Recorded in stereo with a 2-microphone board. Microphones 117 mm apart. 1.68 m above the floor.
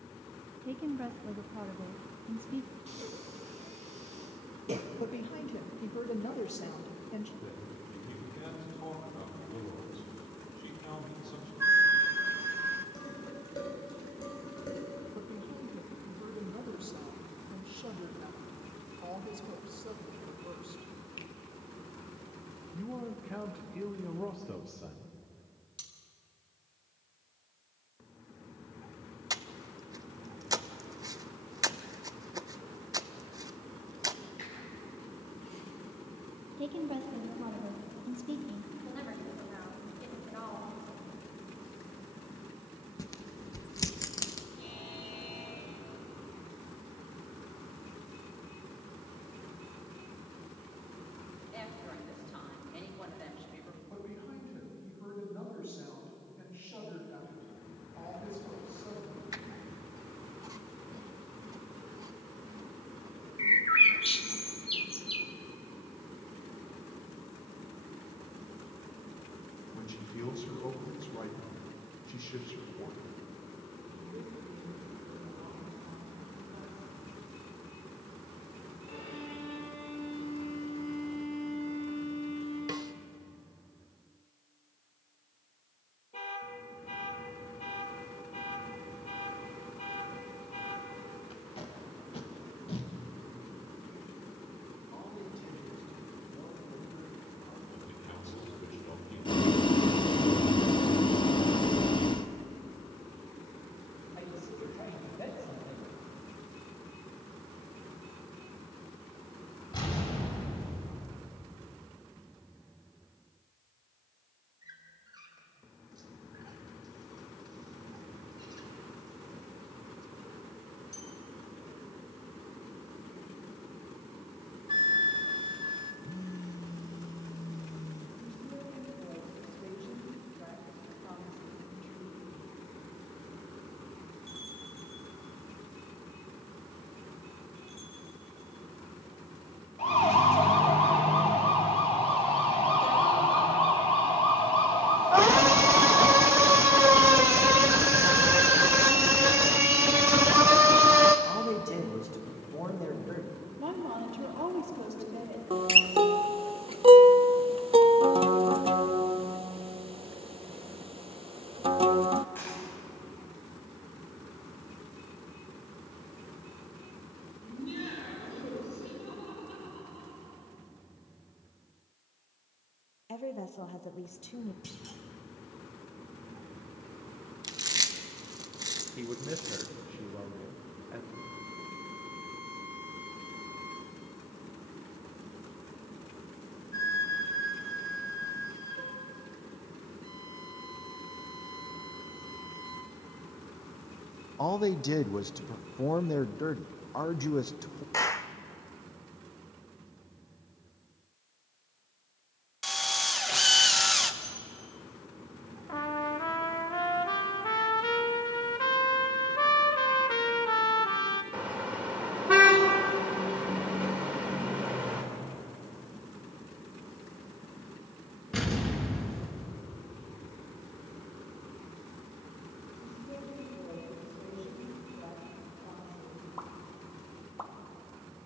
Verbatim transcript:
Take in breath like a prodigal, and speak. But behind him he heard another sound, and he began to talk about the willows. She found that such. But behind him he heard another sound, and shuddered at it. All his hopes suddenly were burst. You are Count Ilya Rostov's son. Take in breath like a prodigal, and speaking. He'll never get this out, if at all. If during this time any one of them should be... But behind him he heard another sound, and shuddered at it. All his hopes suddenly... When she feels her ovaries ripen, she shifts her form. This could be the truth of the long song unconfessed. Persuasion, threats, promises intrigue me. All they did was to perform their burden. My monitor always goes to bed. Every vessel has at least two new... He would miss her. She loved him. And... All they did was to perform their dirty, arduous toil. Suzia employed persuasion, threats, promises.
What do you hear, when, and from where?
0.6 s a woman speaking: 20° right (ahead or behind), 0.5 m
2.9 s breathing: 70° right (ahead or behind), 1.8 m
5.0 s a woman speaking: 80° left, 2 m
7.4 s a man speaking: 40° left (ahead or behind), 4 m
11.6 s a flute: 20° right (ahead or behind), 1.0 m
12.9 s dishes clattering: 35° left (ahead or behind), 6 m
15.2 s a woman speaking: 50° right (ahead or behind), 2.5 m
21.2 s a finger snap: 40° left (ahead or behind), 0.8 m
22.7 s a man speaking: centre (ahead or behind), 1.2 m
25.8 s cutlery clinking: 45° right (ahead or behind), 2.5 m
29.3 s breathing: 30° right (ahead or behind), 0.5 m
34.4 s a squeak: 85° left, 8 m
36.6 s a woman speaking: 55° right (ahead or behind), 2.5 m
38.7 s a woman speaking: 10° left (ahead or behind), 5.5 m
43.0 s tearing paper: 30° left (ahead or behind), 1.0 m
44.6 s a buzzer: 60° left (ahead or behind), 7.5 m
51.5 s a woman speaking: 10° left (ahead or behind), 4 m
53.9 s a woman speaking: 20° left (ahead or behind), 8.5 m
59.3 s a squeak: 30° right (ahead or behind), 1.2 m
63.4 s a bird: 55° left (ahead or behind), 0.9 m
69.7 s a man speaking: 35° left (ahead or behind), 2 m
73.9 s a woman speaking: 65° right (ahead or behind), 4.5 m
78.9 s a violin: 65° left (ahead or behind), 9.5 m
82.7 s a snare drum: 35° right (ahead or behind), 0.7 m
86.1 s an alarm: 75° left (ahead or behind), 2.5 m
91.3 s tape being pulled: 55° left (ahead or behind), 2.5 m
94.9 s a man speaking: 50° left (ahead or behind), 5 m
97.7 s a man speaking: 80° left, 6 m
99.2 s boiling: 45° left (ahead or behind), 0.7 m
104.2 s a man speaking: 30° left (ahead or behind), 6.5 m
109.7 s an explosion: 40° left (ahead or behind), 7.5 m
114.6 s a squeak: 40° right (ahead or behind), 3.5 m
120.9 s a bell: 30° left (ahead or behind), 4.5 m
124.7 s a flute: 45° right (ahead or behind), 0.7 m
126.0 s a phone buzzing: 30° left (ahead or behind), 0.8 m
128.2 s a woman speaking: 10° left (ahead or behind), 4 m
134.3 s a bell: 65° left (ahead or behind), 9.5 m
139.8 s a siren: 75° left (ahead or behind), 3 m; by 146.1 s 45° left (ahead or behind), 6.5 m
145.1 s a scream: 20° right (ahead or behind), 0.7 m
151.2 s a man speaking: 25° left (ahead or behind), 3 m
153.6 s a woman speaking: 70° right (ahead or behind), 4 m
155.5 s a guitar: 55° right (ahead or behind), 0.6 m
162.3 s a dropped coin: 20° left (ahead or behind), 5.5 m
167.4 s laughter: 70° left (ahead or behind), 6.5 m
173.1 s a woman speaking: 70° left (ahead or behind), 1.2 m
174.6 s a clunk: centre (ahead or behind), 3 m
177.4 s chewing: 35° right (ahead or behind), 0.9 m
179.0 s a man speaking: 10° right (ahead or behind), 1.5 m
181.1 s a violin: 20° right (ahead or behind), 2 m
186.7 s a flute: 30° left (ahead or behind), 7 m
190.0 s a violin: 45° left (ahead or behind), 2 m
194.4 s a man speaking: 35° left (ahead or behind), 0.5 m
197.9 s a clap: 25° left (ahead or behind), 0.6 m
202.6 s a drill: centre (ahead or behind), 1.1 m
204.2 s a bell: 40° left (ahead or behind), 9 m
205.7 s a trumpet: 35° left (ahead or behind), 1.1 m
211.3 s a car horn: 10° right (ahead or behind), 3.5 m
218.3 s an explosion: 5° left (ahead or behind), 3.5 m
222.8 s a woman speaking: 70° left (ahead or behind), 7.5 m
226.4 s a pop: 20° left (ahead or behind), 2 m